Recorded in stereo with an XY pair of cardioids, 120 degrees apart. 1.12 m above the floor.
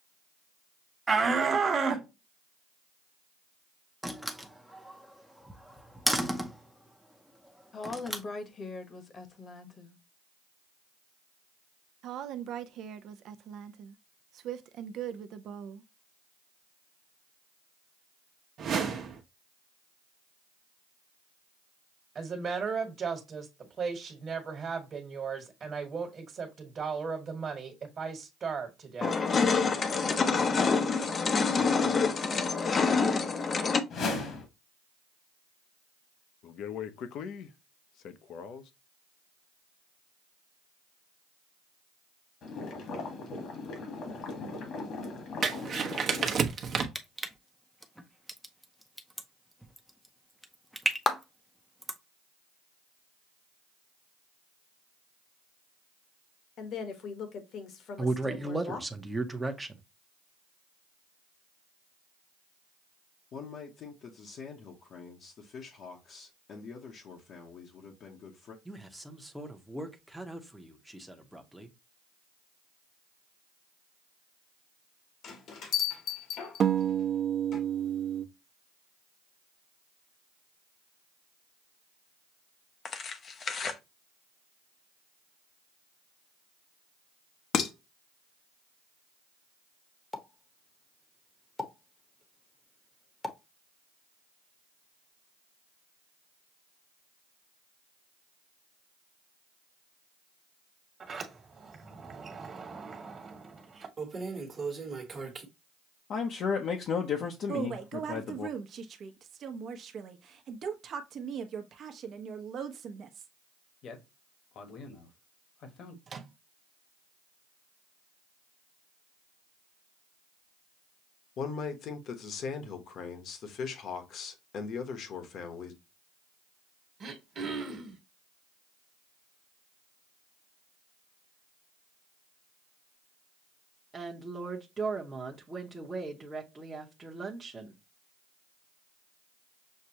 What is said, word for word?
Ah! Tall and bright-haired was Atalanta. Tall and bright-haired was Atalanta, swift and good with the bow. As a matter of justice, the place should never have been yours, and I won't accept a dollar of the money if I starve to death. We'll get away quickly, said Quarles. And then if we look at things from I would write your letters under your direction. One might think that the sandhill cranes, the fish hawks, and the other shore families would have been good friends. You have some sort of work cut out for you, she said abruptly. Opening and closing my card key. I'm sure it makes no difference to me. Go away, go out of the, the room, she shrieked, still more shrilly. And don't talk to me of your passion and your loathsomeness. Yet, oddly enough, I found... One might think that the sandhill cranes, the fish hawks, and the other shore families... And Lord Dorimont went away directly after luncheon.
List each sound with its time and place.
1.1 s a shout: 20° right, 1.4 m; by 2.1 s 55° right, 1.1 m
4.0 s a door slam: 5° left, 0.7 m
7.7 s a woman speaking: 40° left, 1.1 m
12.0 s a woman speaking: 65° right, 0.6 m
18.6 s a whoosh: 55° right, 1.0 m
22.1 s a woman speaking: 35° right, 1.5 m
29.0 s crushing: 35° left, 0.7 m
33.9 s a whoosh: 60° left, 1.4 m
36.4 s a man speaking: 65° left, 0.7 m
42.4 s boiling: 60° left, 1.4 m
45.4 s crumpling: 40° right, 0.9 m
47.0 s crushing: straight ahead, 0.6 m
51.1 s a clap: 40° left, 0.9 m
56.6 s a woman speaking: 60° left, 1.2 m
58.0 s a man speaking: 10° right, 0.8 m
63.3 s a man speaking: 60° left, 0.9 m
68.7 s a man speaking: straight ahead, 0.8 m
75.2 s a bell: 65° left, 1.3 m
76.6 s a guitar: 45° right, 0.9 m
82.8 s tearing paper: 45° left, 0.6 m
87.5 s dishes clattering: 55° left, 0.8 m
90.1 s a pop: 20° left, 0.9 m
101.0 s a sliding door: 35° right, 1.6 m
104.0 s keys jangling: 30° right, 1.3 m
106.1 s a man speaking: 60° left, 0.7 m
107.5 s a woman speaking: 50° right, 0.9 m
113.8 s a man speaking: 65° left, 1.3 m
116.1 s a microwave: 30° right, 0.8 m
121.4 s a man speaking: 60° left, 1.1 m
127.0 s throat clearing: 40° right, 1.6 m
133.9 s a woman speaking: 20° right, 0.9 m